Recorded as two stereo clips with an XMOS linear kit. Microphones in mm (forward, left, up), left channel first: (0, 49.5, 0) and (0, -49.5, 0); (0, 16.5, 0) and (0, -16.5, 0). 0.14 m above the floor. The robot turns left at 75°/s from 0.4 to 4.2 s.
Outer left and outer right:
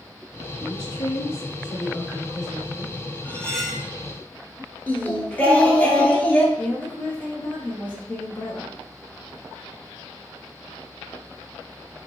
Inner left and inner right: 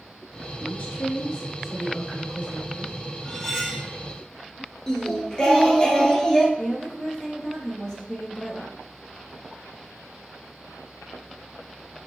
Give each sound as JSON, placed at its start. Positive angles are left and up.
{"t": 0.6, "sound": "a woman speaking", "azimuth_deg": 90, "distance_m": 1.8}
{"t": 3.2, "sound": "cutlery clinking", "azimuth_deg": 35, "distance_m": 0.8}
{"t": 4.9, "sound": "singing", "side_deg": 20, "distance_m": 0.8}
{"t": 6.6, "sound": "a woman speaking", "side_deg": 20, "distance_m": 1.0}